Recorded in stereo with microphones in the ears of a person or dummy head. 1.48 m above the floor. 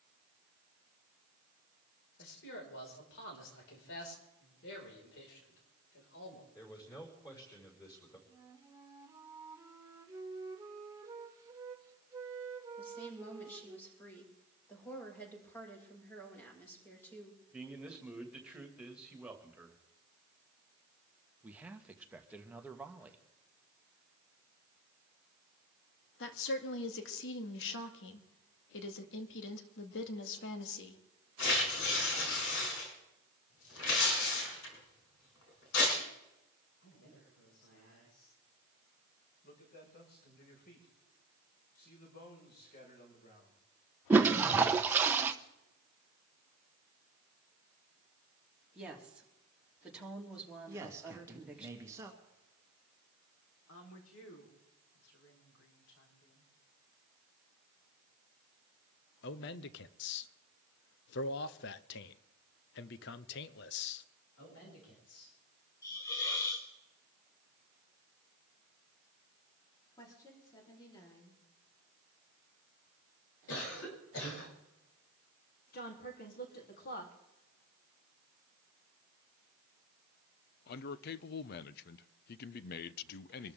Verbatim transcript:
The Spirit was upon us, I confess, very impatient, and almost... There was no question of this with the... The same moment she was free, the horror had departed from her own atmosphere, too. Being in this mood, the truth is, he welcomed her. We half expected another volley. That certainly is exceedingly shocking. It is an impudent, libidinous fantasy. Look at that dust under your feet. See the bones scattered on the ground. Yes. The tone was one yes, of utter Captain, conviction. Maybe so. I'm with you, Mister Raymond Green chimed in. O mendicants, throw off that taint and become taintless. O mendicants. Question seventy-nine. John Perkins looked at the clock. Under a capable management, he can be made to do anything.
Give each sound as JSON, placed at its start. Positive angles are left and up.
{"t": 2.2, "sound": "a man speaking", "side_deg": 70, "distance_m": 5.5}
{"t": 6.5, "sound": "a man speaking", "side_deg": 25, "distance_m": 5.5}
{"t": 8.3, "sound": "a flute", "side_deg": -25, "distance_m": 1.9}
{"t": 12.8, "sound": "a woman speaking", "side_deg": 10, "distance_m": 6.0}
{"t": 17.5, "sound": "a man speaking", "side_deg": -5, "distance_m": 2.0}
{"t": 21.4, "sound": "a man speaking", "side_deg": -15, "distance_m": 1.5}
{"t": 26.2, "sound": "a woman speaking", "side_deg": 70, "distance_m": 1.9}
{"t": 31.4, "sound": "tearing paper", "side_deg": 80, "distance_m": 5.5}
{"t": 36.8, "sound": "a man speaking", "side_deg": 75, "distance_m": 9.5}
{"t": 39.4, "sound": "a man speaking", "side_deg": 50, "distance_m": 5.5}
{"t": 44.1, "sound": "a toilet flushing", "side_deg": -15, "distance_m": 1.0}
{"t": 48.8, "sound": "a woman speaking", "side_deg": -10, "distance_m": 3.5}
{"t": 50.7, "sound": "a man speaking", "side_deg": -20, "distance_m": 2.0}
{"t": 53.7, "sound": "a woman speaking", "side_deg": 75, "distance_m": 4.0}
{"t": 59.2, "sound": "a man speaking", "side_deg": 60, "distance_m": 0.8}
{"t": 64.4, "sound": "a man speaking", "side_deg": 90, "distance_m": 6.0}
{"t": 65.8, "sound": "a hiss", "side_deg": 15, "distance_m": 1.9}
{"t": 70.0, "sound": "a woman speaking", "side_deg": 20, "distance_m": 4.0}
{"t": 73.5, "sound": "a cough", "side_deg": 85, "distance_m": 8.5}
{"t": 75.7, "sound": "a woman speaking", "side_deg": 55, "distance_m": 3.5}
{"t": 80.7, "sound": "a man speaking", "side_deg": 55, "distance_m": 0.6}